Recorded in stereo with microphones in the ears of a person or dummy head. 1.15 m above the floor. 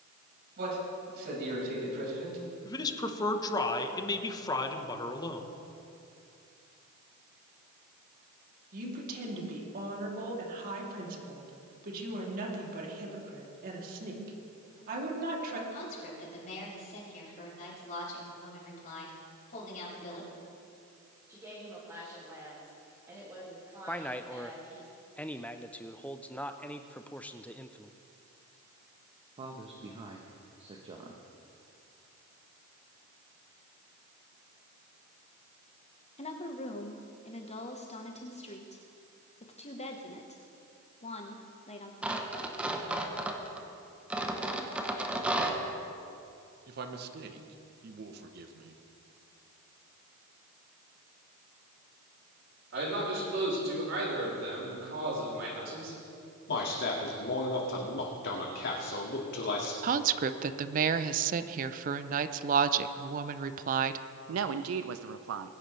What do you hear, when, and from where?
0.6 s a man speaking: 60° right (ahead or behind), 5.5 m
2.6 s a man speaking: 20° left (ahead or behind), 1.1 m
8.7 s a woman speaking: 50° right (ahead or behind), 3 m
15.7 s a woman speaking: 45° left (ahead or behind), 5.5 m
21.3 s a woman speaking: 10° right (ahead or behind), 2 m
23.9 s a man speaking: 5° left (ahead or behind), 0.6 m
29.4 s a man speaking: 30° right (ahead or behind), 1.1 m
36.2 s a woman speaking: 35° left (ahead or behind), 1.2 m
42.0 s tearing paper: 5° right (ahead or behind), 1.0 m
46.7 s a man speaking: 55° right (ahead or behind), 0.9 m
52.7 s a man speaking: 70° right (ahead or behind), 5 m
56.5 s a man speaking: 60° left (ahead or behind), 2 m
59.8 s a woman speaking: 40° right (ahead or behind), 0.5 m
64.3 s a woman speaking: 75° right (ahead or behind), 0.6 m